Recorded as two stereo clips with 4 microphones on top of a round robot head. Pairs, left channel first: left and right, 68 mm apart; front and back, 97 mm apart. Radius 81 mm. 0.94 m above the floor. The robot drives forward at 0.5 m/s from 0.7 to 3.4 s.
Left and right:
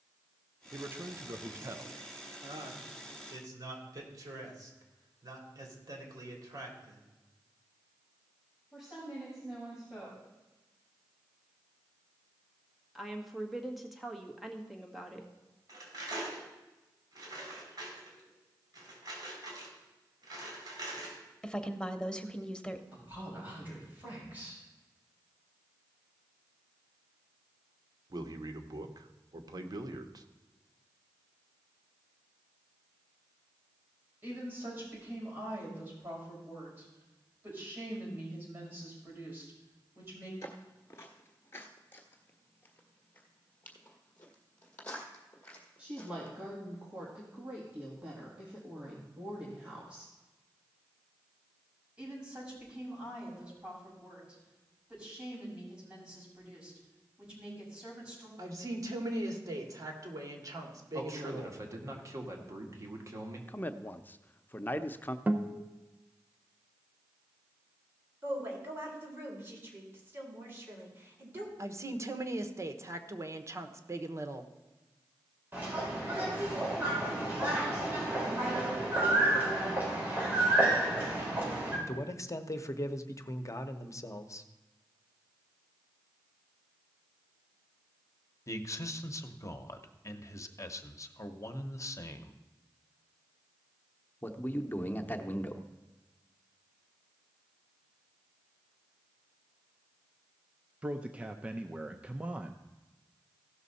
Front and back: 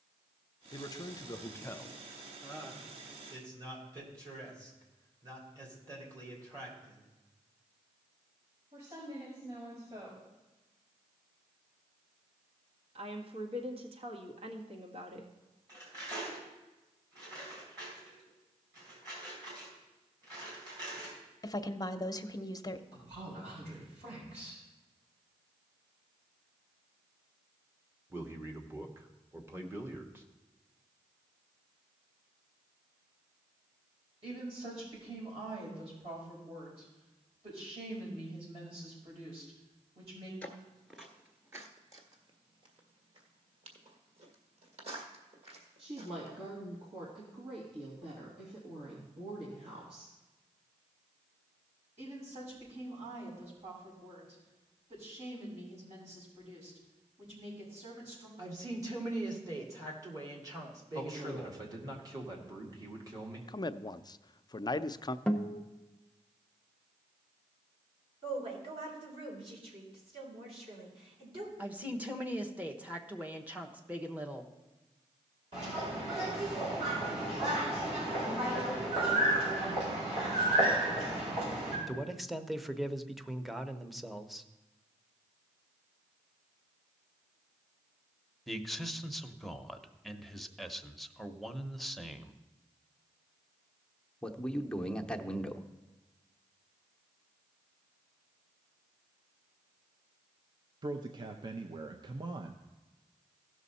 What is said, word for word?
They returned to the hotel. Ah, it's not picturesque, not aesthetically attractive. I am forbidden to tell you anything about it. If I can buy those who can use their... Upon a hundred francs. Will he read a book or play billiards? Even such became I at those proffered words, but shame in me his menaces produced, which made She'd like Garden Court a great deal better if it were a boarding house. Even such became I at those proffered words, but shame in me his menaces produced, which maketh servant strong. I've seen too many estates hacked away in chunks big and little. Felt sure that if I did not kill that brute, he would kill me. Come at once, for night is come. Go away, go out of the room, she shrieked, still more shrilly, and don't- I've seen too many estates hacked away in chunks big and little. To what extent they forgive is between God and themselves. The existence of God and his essence are one and the same. What were you doing at that window? Throw the cap anywhere, come on.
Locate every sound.
0.7 s a man speaking: 35° right, 1.1 m; by 2.3 s 90° right, 0.8 m
2.4 s a man speaking: 115° right, 3 m; by 7.1 s 125° right, 3.5 m
8.7 s a woman speaking: 170° right, 6 m
12.9 s a woman speaking: straight behind, 1.8 m
15.7 s cutlery clinking: 120° right, 4 m
21.4 s a woman speaking: 20° left, 0.8 m
22.9 s a man speaking: 155° right, 6 m
28.1 s a man speaking: 115° right, 1.1 m
34.2 s a woman speaking: 150° right, 5.5 m
40.4 s footsteps: 65° left, 1.0 m; by 46.4 s 160° left, 3 m
45.8 s a woman speaking: 160° right, 2 m
52.0 s a woman speaking: 165° right, 6.5 m
58.4 s a woman speaking: 125° right, 2.5 m
60.9 s a man speaking: 130° right, 1.9 m
63.5 s a man speaking: 35° left, 0.5 m
65.3 s a guitar: 70° right, 0.9 m
68.2 s a woman speaking: 145° right, 3.5 m
71.6 s a woman speaking: 110° right, 1.1 m
75.5 s a bird: 150° right, 5 m
81.9 s a man speaking: 90° left, 0.8 m
88.5 s a man speaking: 85° left, 0.9 m
94.2 s a man speaking: 70° left, 0.9 m
100.8 s a man speaking: 155° right, 0.7 m